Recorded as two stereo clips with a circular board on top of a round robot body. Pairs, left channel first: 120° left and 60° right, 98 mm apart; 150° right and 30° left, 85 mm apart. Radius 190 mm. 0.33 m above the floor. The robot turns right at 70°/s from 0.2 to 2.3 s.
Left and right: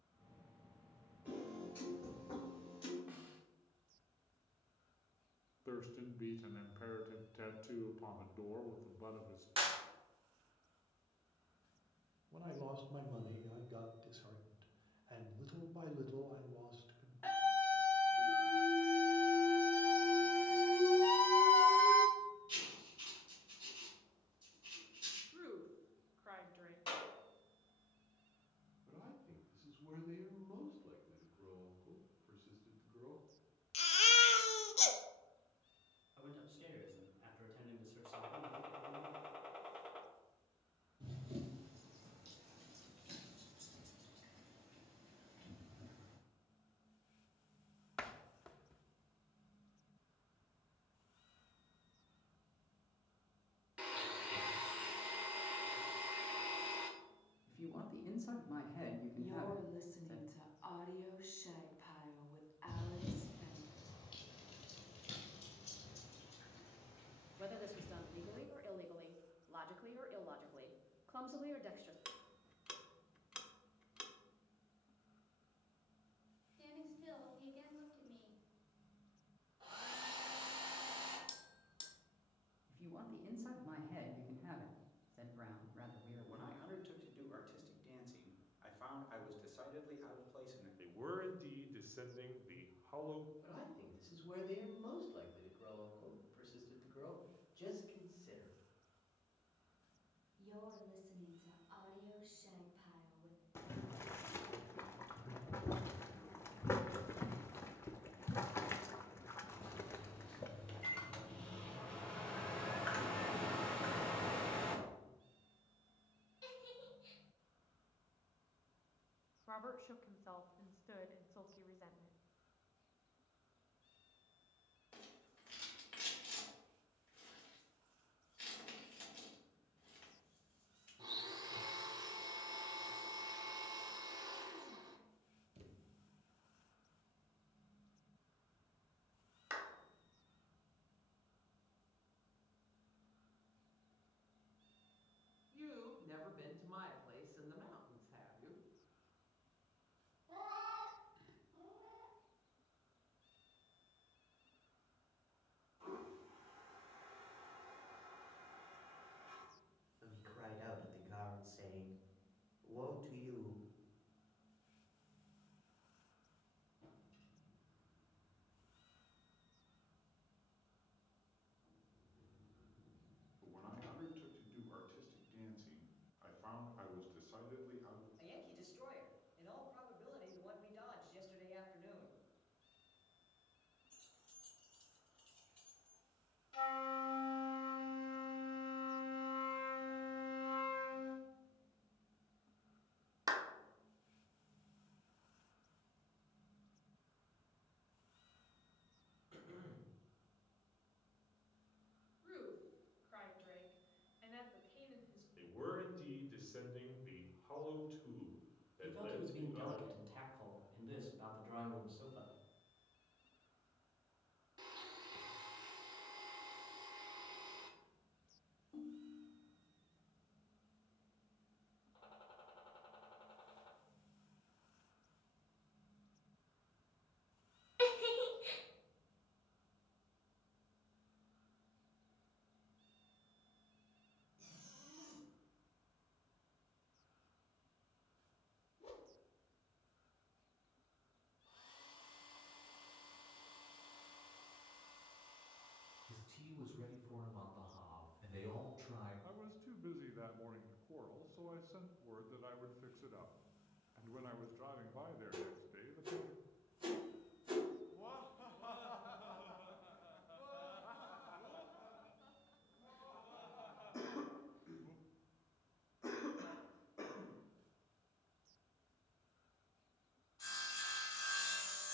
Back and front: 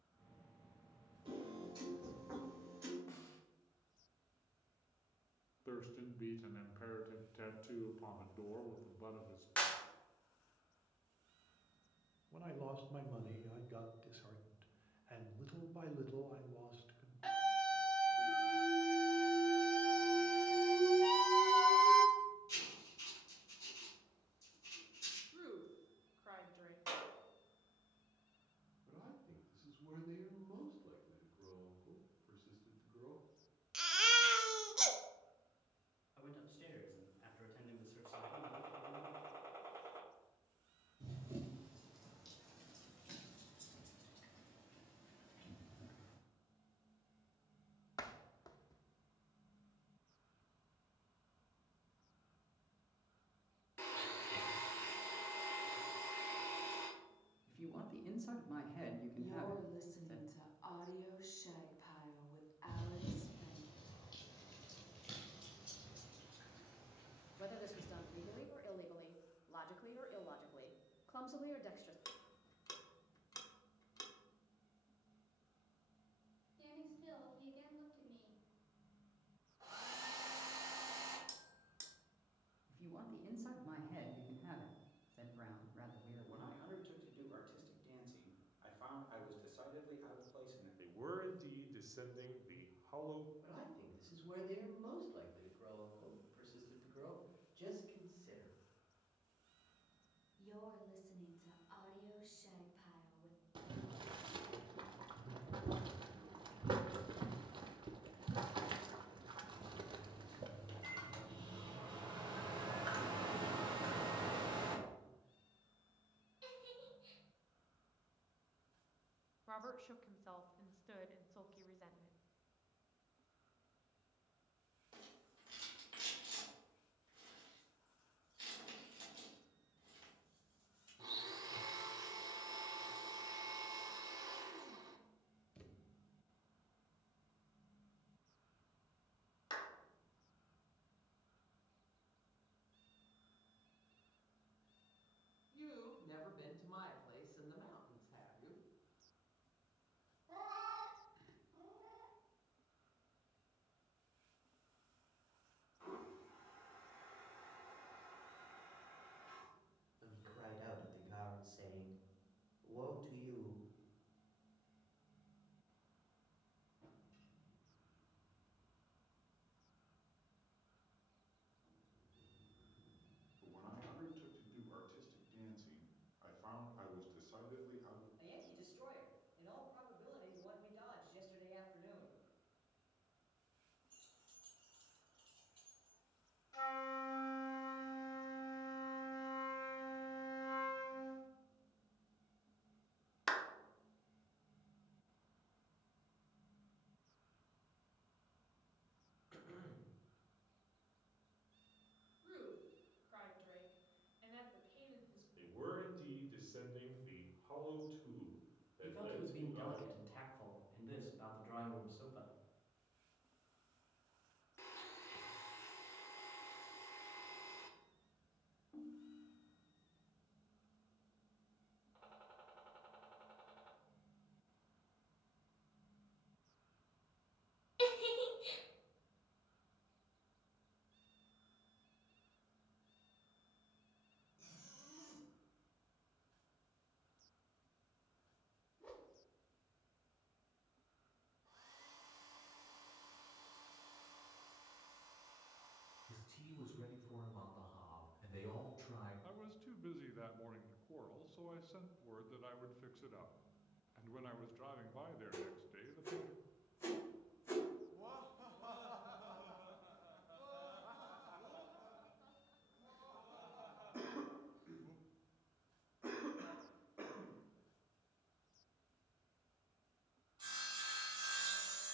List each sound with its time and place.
1.2 s a piano: 15° left, 2.5 m; by 3.0 s 90° left, 2.5 m
3.1 s a snare drum: 120° right, 1.3 m
5.7 s a man speaking: 165° left, 0.9 m
9.6 s a clap: 75° right, 1.5 m
12.3 s a man speaking: 35° right, 1.2 m
17.2 s a scream: 150° left, 1.4 m
22.5 s writing: 100° right, 2.5 m
25.3 s a woman speaking: 5° left, 1.2 m
26.9 s a clap: 85° left, 3.5 m
28.9 s a man speaking: 5° left, 1.5 m
33.7 s a baby crying: 115° left, 0.5 m
36.2 s a man speaking: 80° right, 3 m
38.0 s a gunshot: 15° left, 1.3 m
41.0 s running footsteps: 10° right, 0.6 m; by 46.2 s 80° right, 4.5 m
48.0 s a door slam: 160° right, 0.8 m
53.8 s a blender: 125° right, 1.6 m
57.5 s a man speaking: 130° left, 1.1 m
59.2 s a woman speaking: straight behind, 1.3 m
62.7 s running footsteps: 135° right, 1.1 m; by 68.4 s 95° left, 3 m
67.4 s a woman speaking: 115° right, 1.1 m
72.0 s ticking: 135° right, 1.0 m
76.6 s a woman speaking: 35° left, 2.5 m
79.6 s a hair dryer: 20° right, 1.5 m
81.3 s a bell: 90° left, 1.0 m
82.7 s a man speaking: 5° right, 1.7 m
86.2 s a man speaking: 30° left, 2.0 m
90.8 s a man speaking: straight ahead, 1.0 m
93.4 s a man speaking: 70° left, 2 m
100.4 s a woman speaking: 65° right, 2 m
103.5 s boiling: 55° left, 0.6 m
109.5 s a microwave: 45° left, 1.5 m
116.4 s a giggle: 65° left, 2 m
119.5 s a woman speaking: 120° left, 0.8 m
124.9 s a rattle: 50° left, 3 m
131.0 s a blender: 10° right, 0.8 m
135.6 s a thud: 70° right, 0.7 m
139.5 s a clap: 125° right, 1.5 m
145.5 s a woman speaking: 120° right, 2 m
150.3 s a cat meowing: 15° right, 0.7 m
155.8 s a toilet flushing: 75° right, 2 m
160.0 s a man speaking: 5° left, 1.9 m
166.8 s a drawer: 90° left, 3.5 m
173.4 s a man speaking: 10° left, 1.9 m
178.2 s a woman speaking: 35° left, 2.5 m
183.9 s keys jangling: 40° left, 1.9 m
186.5 s a flute: 160° left, 0.7 m
193.3 s a clap: 65° right, 1.0 m
199.3 s throat clearing: 65° right, 1.2 m
202.2 s a woman speaking: 45° left, 2 m
205.4 s a man speaking: 40° left, 2.5 m
208.8 s a man speaking: 85° right, 2.5 m
214.6 s a blender: 95° right, 1.0 m
218.7 s a ringtone: 150° left, 0.6 m
221.9 s a gunshot: 105° left, 1.4 m
227.8 s a giggle: 165° right, 0.7 m
234.4 s a zipper: 85° right, 3 m
238.8 s a whoosh: 135° left, 0.8 m
241.4 s a hair dryer: 80° left, 0.7 m
246.1 s a man speaking: 105° right, 3 m
249.2 s a man speaking: 55° right, 0.9 m
255.3 s a whoosh: 90° right, 1.8 m
257.9 s laughter: 65° left, 1.0 m
263.9 s a cough: 80° left, 1.3 m
270.4 s sawing: 70° left, 2 m